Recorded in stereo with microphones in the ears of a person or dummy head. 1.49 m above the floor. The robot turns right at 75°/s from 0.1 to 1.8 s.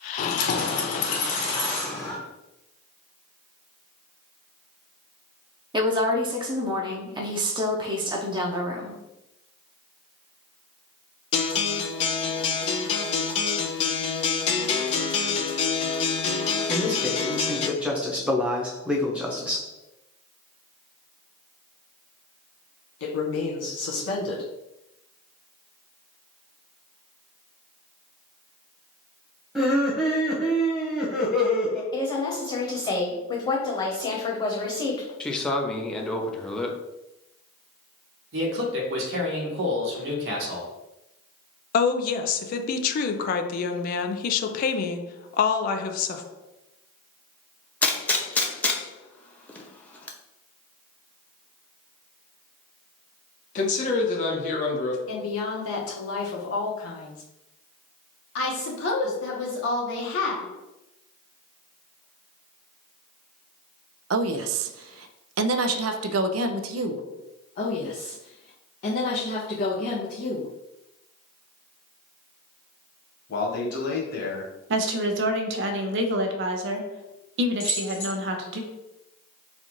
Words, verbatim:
It was already six in the morning, and he still paced up and down the room. In this case, it seems that justice belies legal justice. It remains suspended. It is unnecessary to say with what delight Sanford was received. She saw me and opened her lip. The Ecliptic was carrying coals from Newcastle. Oh, yes, if it be true, cried the young man, he shall pay me all I have suffered. Consider that I'm here under a... And beyond that to life of all kinds. I suppose that was all they had. Oh, yes. And then I should have to go again with you. Oh, yes. And then I should have to go again with you. While they delayed there... As to resorting to any legal advisor, even if she had known how to do...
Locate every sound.
0.2 s keys jangling: 60° left, 0.8 m; by 2.1 s straight behind, 0.8 m
5.7 s a woman speaking: 30° right (ahead or behind), 0.6 m
11.3 s a guitar: 40° left (ahead or behind), 0.6 m
16.7 s a man speaking: 15° right (ahead or behind), 0.7 m
23.0 s a man speaking: 65° left (ahead or behind), 1.7 m
29.6 s laughter: 15° left (ahead or behind), 1.3 m
31.9 s a woman speaking: 15° left (ahead or behind), 0.8 m
35.2 s a man speaking: 15° left (ahead or behind), 0.6 m
38.3 s a man speaking: 65° right (ahead or behind), 1.2 m
41.7 s a woman speaking: 55° left (ahead or behind), 0.5 m
47.8 s a gunshot: 15° left (ahead or behind), 0.6 m
53.5 s a man speaking: 50° left (ahead or behind), 1.2 m
55.1 s a woman speaking: 70° left (ahead or behind), 1.1 m
58.4 s a woman speaking: 80° left, 1.2 m
64.1 s a woman speaking: 80° right, 0.5 m
67.6 s a woman speaking: 55° left (ahead or behind), 0.9 m
73.3 s a man speaking: 50° left (ahead or behind), 1.1 m
74.7 s a woman speaking: 65° right (ahead or behind), 0.7 m
77.6 s keys jangling: 65° left (ahead or behind), 1.7 m